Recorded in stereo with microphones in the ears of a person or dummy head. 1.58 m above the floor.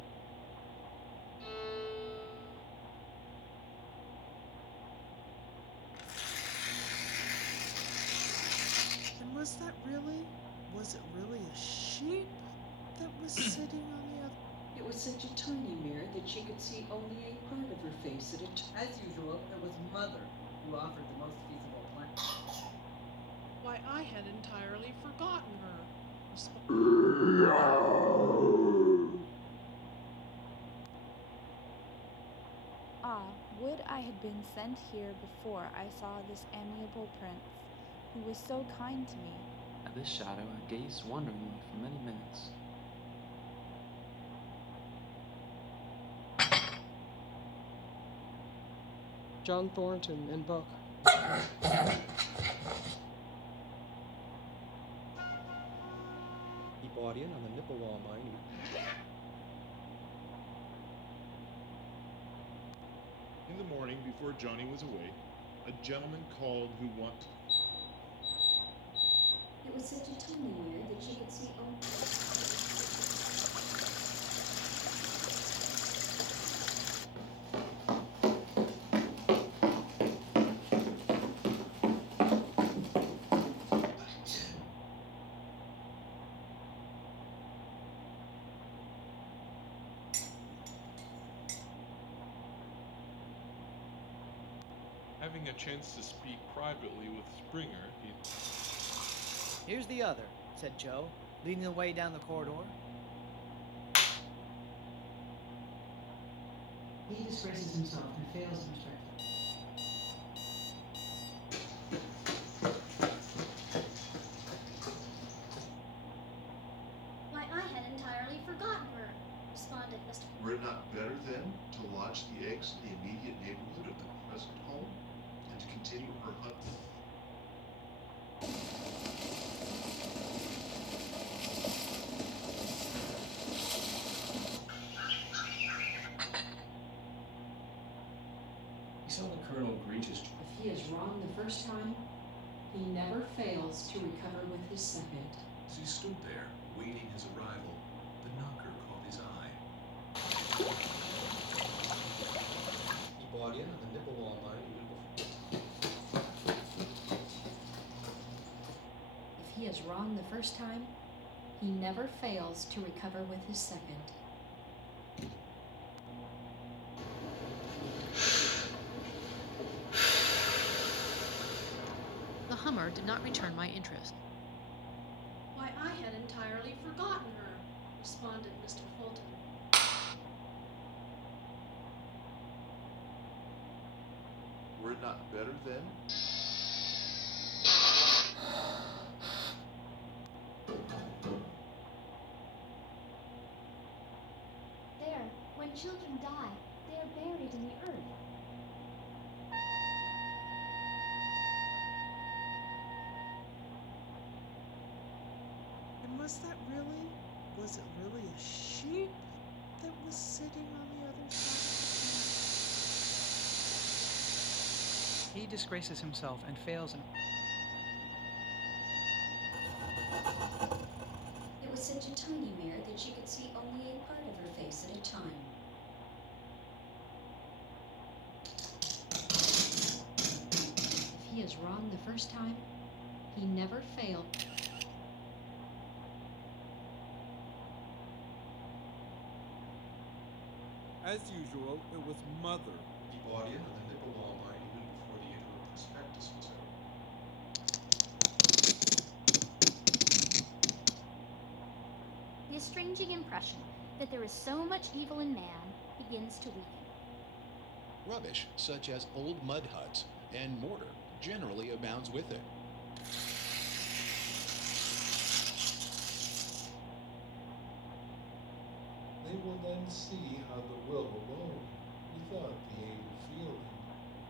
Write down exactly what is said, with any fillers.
And was that really, was it really a sheep that was sitting on the other? It was such a tiny mirror that she could see only a part of her face at a time. As usual, it was Mother who offered the most feasible plan. Why, I had entirely forgotten her. Ah, would I had been sent here before I saw this amiable prince, who was so kind to me. At this shadow I gazed wonderingly for many minutes. John Thornton in book. Keep audience on the nipple wall, mind you. In the morning, before Johnny was away, a gentleman called who wanted. It was such a tiny mirror that she could see only. Having a chance to speak privately with Springer, he... Here's the other, said Joe, leading the way down the corridor. He disgraces himself and fails in respect. Why, I had entirely forgotten her, responded Mister Were it not better, then, to lodge the eggs in the immediate neighborhood of the present home? To continue her hunt. He saw the Colonel greet his... If he is wrong the first time, he never fails to recover with his second. As he stood there, waiting his arrival, the knocker caught his eye. He bought in on the nipple wall line. He is wrong the first time, he never fails to recover with his second. The Hummer did not return my interest. Why, I had entirely forgotten her, responded Mister Fulton. Were it not better then? There, when children die, they are buried in the earth. And was that really, was it really a sheep that was sitting on the other side of the He disgraces himself and fails in... It was such a tiny mirror that she could see only a part of her face at a time. If he is wrong the first time, he never failed. As usual, it was Mother. The body of the nipple wall line even before the interim prospectus was out. The estranging impression that there is so much evil in man begins to weaken. Rubbish, such as old mud huts and mortar, generally abounds with it. They will then see how the will alone, without the aid of feeling,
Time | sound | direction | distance
1.4 | a violin | 10° left (ahead or behind) | 1.5 m
5.9 | tearing paper | 60° left (ahead or behind) | 1.8 m
9.2 | a woman speaking | 70° right (ahead or behind) | 0.9 m
13.4 | throat clearing | 40° left (ahead or behind) | 1.0 m
14.8 | a woman speaking | 5° left (ahead or behind) | 5.5 m
18.7 | a man speaking | 75° left (ahead or behind) | 3 m
22.2 | a cough | 35° right (ahead or behind) | 6.5 m
23.6 | a woman speaking | 50° right (ahead or behind) | 1.1 m
26.7 | a scream | 30° left (ahead or behind) | 1.1 m
33.0 | a woman speaking | 15° left (ahead or behind) | 0.6 m
39.9 | a man speaking | 5° right (ahead or behind) | 1.5 m
46.4 | dishes clattering | 5° left (ahead or behind) | 0.5 m
49.5 | a woman speaking | 25° left (ahead or behind) | 0.6 m
51.0 | a dog barking | 25° right (ahead or behind) | 2 m
55.1 | a flute | 85° left | 1.4 m
56.8 | a man speaking | 35° right (ahead or behind) | 0.6 m
58.5 | a zipper | 55° left (ahead or behind) | 3.5 m
63.5 | a man speaking | 60° right (ahead or behind) | 0.9 m
67.2 | a fire alarm | 60° left (ahead or behind) | 4 m
69.6 | a woman speaking | 75° right (ahead or behind) | 3 m
71.8 | dripping | 65° left (ahead or behind) | 0.6 m
77.2 | running footsteps | 70° right (ahead or behind) | 8 m
84.0 | a sneeze | 60° right (ahead or behind) | 8 m
90.1 | cutlery clinking | 70° right (ahead or behind) | 3 m
95.2 | a man speaking | 45° left (ahead or behind) | 1.3 m
98.2 | boiling | 80° right | 7 m
99.7 | a man speaking | 30° right (ahead or behind) | 0.6 m
104.0 | a clap | 40° left (ahead or behind) | 1.2 m
107.1 | a man speaking | 20° right (ahead or behind) | 8 m
109.2 | an alarm clock | 30° left (ahead or behind) | 3 m
111.5 | running footsteps | 70° left (ahead or behind) | 5 m
117.3 | a woman speaking | 20° right (ahead or behind) | 5.5 m
120.4 | a man speaking | 55° right (ahead or behind) | 10 m
126.6 | an explosion | 45° left (ahead or behind) | 3 m
128.4 | boiling | centre (ahead or behind) | 2.5 m
134.7 | a bird | 70° left (ahead or behind) | 5.5 m
136.2 | dishes clattering | 10° right (ahead or behind) | 1.0 m
139.1 | a man speaking | 55° right (ahead or behind) | 8.5 m
140.4 | a woman speaking | 60° right (ahead or behind) | 5 m
145.7 | a man speaking | 75° right (ahead or behind) | 6.5 m
150.2 | a bird | 30° left (ahead or behind) | 1.3 m
153.2 | a man speaking | 35° right (ahead or behind) | 9.5 m
155.2 | running footsteps | 55° left (ahead or behind) | 3 m
159.4 | a woman speaking | 20° right (ahead or behind) | 3 m
165.2 | a thud | 45° left (ahead or behind) | 3.5 m
167.0 | breathing | 35° left (ahead or behind) | 3 m
172.5 | a woman speaking | 70° left (ahead or behind) | 0.7 m
175.6 | a woman speaking | 60° right (ahead or behind) | 4.5 m
179.7 | a clap | 60° right (ahead or behind) | 1.0 m
184.8 | a man speaking | 30° right (ahead or behind) | 2 m
186.1 | a drill | 25° left (ahead or behind) | 2.5 m
188.3 | breathing | 30° right (ahead or behind) | 1.6 m
190.7 | tapping | 80° right | 6 m
195.0 | a woman speaking | 40° left (ahead or behind) | 2.5 m
199.5 | a trumpet | 15° right (ahead or behind) | 0.5 m
206.0 | a woman speaking | 65° left (ahead or behind) | 0.7 m
211.3 | a hiss | 70° right (ahead or behind) | 9 m
215.3 | a man speaking | centre (ahead or behind) | 0.5 m
217.1 | a trumpet | 55° left (ahead or behind) | 3 m
219.5 | writing | 30° right (ahead or behind) | 2 m
221.6 | a woman speaking | 70° right (ahead or behind) | 8 m
228.4 | tape being pulled | 65° right (ahead or behind) | 8 m
231.1 | a woman speaking | 60° left (ahead or behind) | 1.4 m
234.3 | a camera shutter | 60° right (ahead or behind) | 0.8 m
241.0 | a man speaking | 35° right (ahead or behind) | 0.7 m
243.1 | a man speaking | 70° right (ahead or behind) | 9 m
247.6 | tape being pulled | 55° left (ahead or behind) | 0.6 m
252.5 | a woman speaking | 15° right (ahead or behind) | 0.7 m
258.1 | a man speaking | 40° right (ahead or behind) | 1.0 m
263.0 | tearing paper | 85° right | 3 m
269.2 | a man speaking | 30° right (ahead or behind) | 6 m